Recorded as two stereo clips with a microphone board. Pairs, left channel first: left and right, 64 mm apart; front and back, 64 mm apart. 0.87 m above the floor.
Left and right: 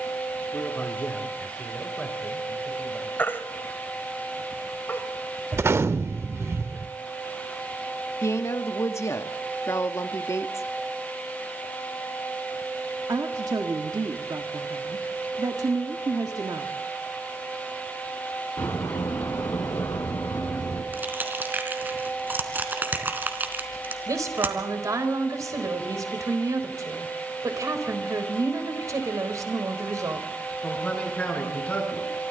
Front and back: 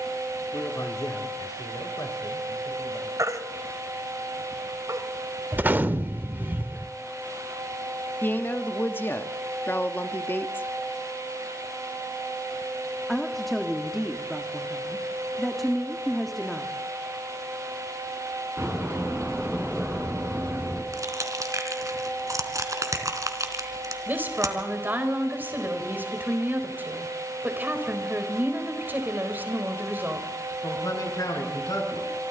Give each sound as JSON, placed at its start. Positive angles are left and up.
{"t": 0.5, "sound": "a man speaking", "azimuth_deg": 35, "distance_m": 2.0}
{"t": 3.2, "sound": "a baby crying", "azimuth_deg": 150, "distance_m": 1.7}
{"t": 5.5, "sound": "a gunshot", "azimuth_deg": -125, "distance_m": 0.8}
{"t": 8.2, "sound": "a woman speaking", "azimuth_deg": 55, "distance_m": 1.4}
{"t": 13.1, "sound": "a woman speaking", "azimuth_deg": -90, "distance_m": 1.8}
{"t": 18.6, "sound": "a door slam", "azimuth_deg": 115, "distance_m": 6.0}
{"t": 20.9, "sound": "crushing", "azimuth_deg": -150, "distance_m": 3.0}
{"t": 24.1, "sound": "a woman speaking", "azimuth_deg": -120, "distance_m": 4.0}
{"t": 30.6, "sound": "a man speaking", "azimuth_deg": 20, "distance_m": 10.0}